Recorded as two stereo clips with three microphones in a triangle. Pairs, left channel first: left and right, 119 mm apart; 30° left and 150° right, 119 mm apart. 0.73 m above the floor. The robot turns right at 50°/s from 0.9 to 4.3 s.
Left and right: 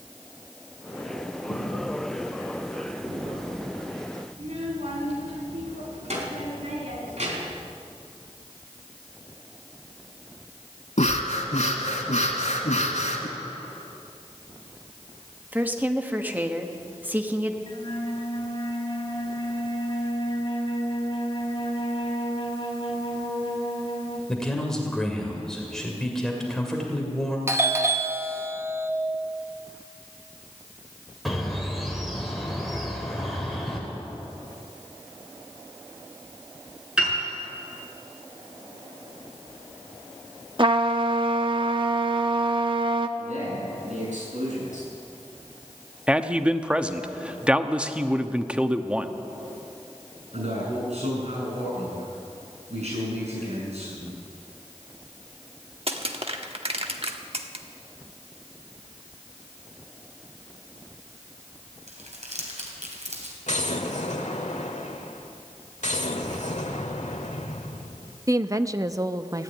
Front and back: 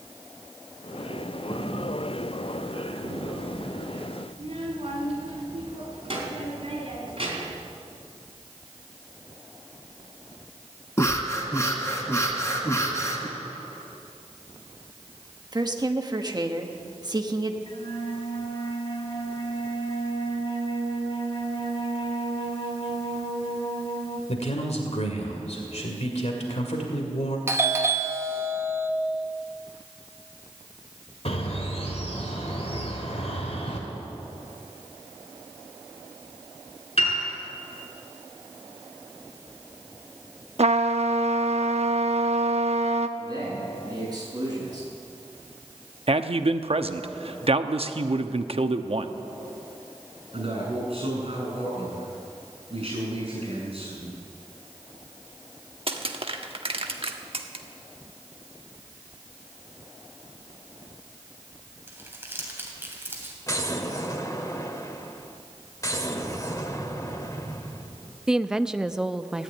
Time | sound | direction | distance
1.5 | footsteps | 135° left | 6.5 m
4.3 | a child speaking | 110° right | 5 m
11.0 | breathing | 95° left | 2.5 m
15.5 | a woman speaking | 155° right | 1.1 m
17.7 | a flute | 60° left | 1.6 m
24.3 | a man speaking | 5° left | 2.5 m
27.5 | a doorbell | 120° right | 0.9 m
31.2 | a bird | straight ahead | 3 m
37.0 | a piano | 10° right | 6.5 m
40.6 | a trumpet | 130° right | 0.8 m
43.2 | a man speaking | 95° right | 7 m
46.1 | a man speaking | 170° right | 0.8 m
50.3 | a man speaking | 115° right | 7.5 m
55.9 | crushing | 115° right | 1.2 m
61.9 | crumpling | 80° right | 3 m
63.5 | an explosion | 90° left | 1.4 m
68.3 | a woman speaking | 70° right | 0.5 m